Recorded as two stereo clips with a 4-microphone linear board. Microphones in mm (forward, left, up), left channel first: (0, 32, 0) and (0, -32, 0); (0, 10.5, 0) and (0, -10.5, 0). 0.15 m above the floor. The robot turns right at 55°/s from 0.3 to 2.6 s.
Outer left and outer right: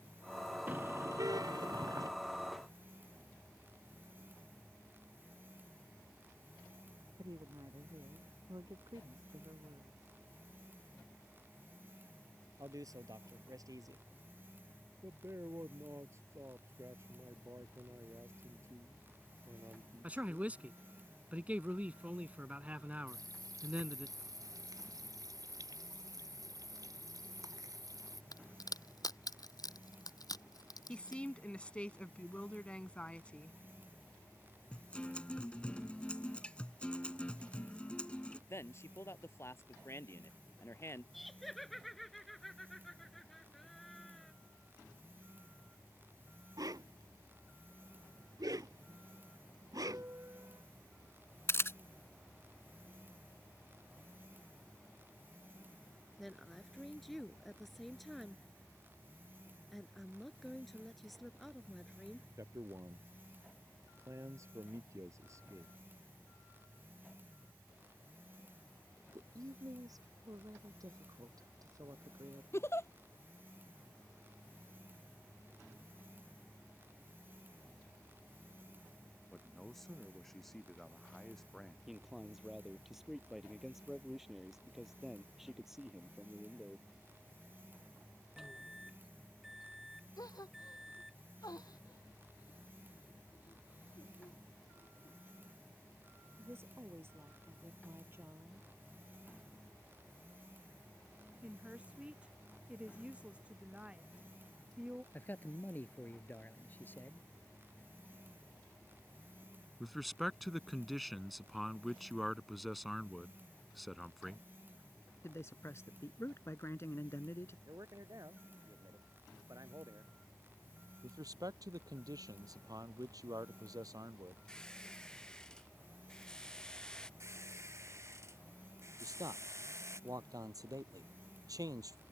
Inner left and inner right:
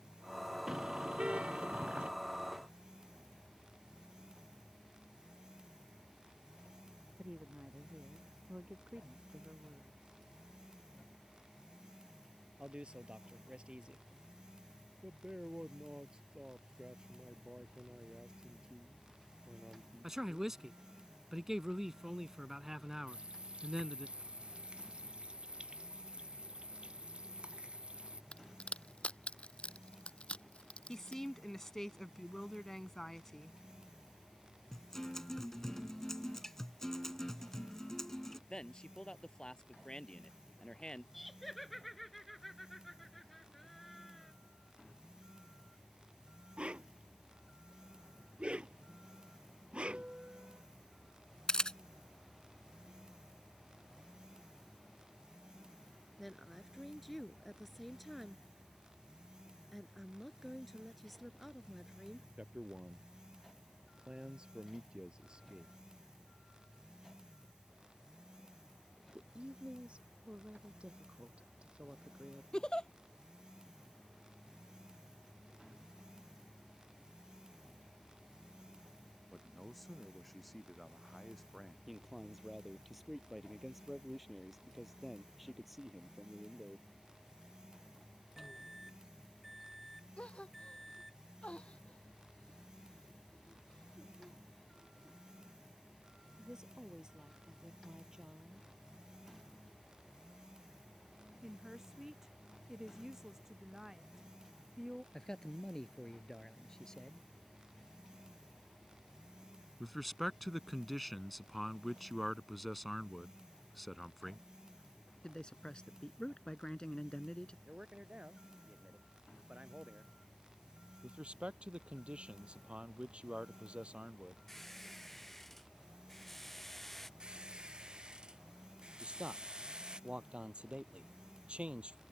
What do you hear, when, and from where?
0.7 s a car horn: 150° right; by 2.1 s 70° right
7.2 s a woman speaking: 80° right
12.6 s a man speaking: 65° right (ahead or behind)
15.0 s a man speaking: 50° right (ahead or behind)
20.0 s a man speaking: 20° right (ahead or behind)
23.1 s a running tap: 65° right (ahead or behind)
28.3 s a crack: 75° left (ahead or behind)
30.9 s a woman speaking: 20° left (ahead or behind)
34.7 s a guitar: 20° left (ahead or behind)
38.5 s a man speaking: 45° left (ahead or behind)
41.1 s laughter: centre (ahead or behind)
46.6 s a whoosh: 80° right
49.9 s a piano: 50° right (ahead or behind)
51.5 s a camera shutter: 40° left (ahead or behind)
56.2 s a woman speaking: centre (ahead or behind)
62.4 s a man speaking: 50° right (ahead or behind)
69.0 s a woman speaking: 70° right (ahead or behind)
72.5 s a giggle: 45° left (ahead or behind)
79.3 s a man speaking: 5° left (ahead or behind)
81.9 s a man speaking: 5° right (ahead or behind)
88.4 s a microwave: 5° right (ahead or behind)
90.2 s a gasp: 75° left (ahead or behind)
96.4 s a woman speaking: 35° right (ahead or behind)
101.4 s a woman speaking: 20° right (ahead or behind)
105.1 s a man speaking: 30° left (ahead or behind)
109.8 s a man speaking: centre (ahead or behind)
115.2 s a man speaking: 45° left (ahead or behind)
117.7 s a man speaking: 70° right (ahead or behind)
121.0 s a man speaking: 70° right (ahead or behind)
124.5 s a squeak: 15° left (ahead or behind)
127.2 s a squeak: 45° right (ahead or behind)
129.0 s a man speaking: 70° right (ahead or behind)